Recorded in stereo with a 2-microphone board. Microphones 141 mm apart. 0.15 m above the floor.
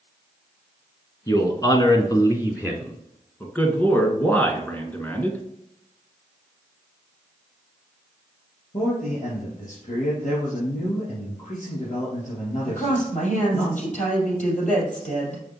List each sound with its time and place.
1.3 s a man speaking: 25° left (ahead or behind), 1.3 m; by 3.0 s 15° left (ahead or behind), 1.4 m
3.4 s a man speaking: 15° left (ahead or behind), 1.5 m
8.7 s a man speaking: 60° left (ahead or behind), 3.5 m
12.7 s a woman speaking: 65° left (ahead or behind), 4 m